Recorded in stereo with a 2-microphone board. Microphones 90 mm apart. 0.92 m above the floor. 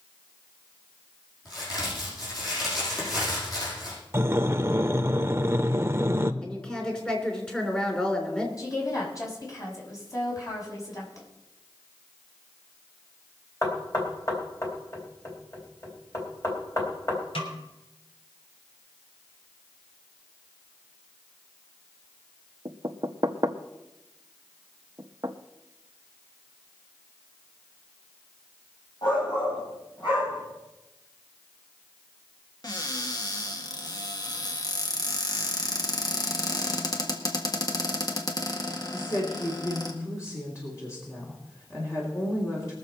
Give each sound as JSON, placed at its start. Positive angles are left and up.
{"t": 1.4, "sound": "a crack", "side_deg": 45, "distance_m": 9.0}
{"t": 4.1, "sound": "breathing", "side_deg": -25, "distance_m": 0.6}
{"t": 6.4, "sound": "a woman speaking", "side_deg": 10, "distance_m": 3.5}
{"t": 8.6, "sound": "a woman speaking", "side_deg": 40, "distance_m": 5.0}
{"t": 13.6, "sound": "knocking", "side_deg": 35, "distance_m": 3.5}
{"t": 17.4, "sound": "a snare drum", "side_deg": 80, "distance_m": 3.0}
{"t": 22.6, "sound": "knocking", "side_deg": -45, "distance_m": 0.7}
{"t": 29.0, "sound": "a shout", "side_deg": 55, "distance_m": 5.5}
{"t": 32.6, "sound": "a cupboard door", "side_deg": 45, "distance_m": 1.8}
{"t": 38.9, "sound": "a woman speaking", "side_deg": 35, "distance_m": 3.0}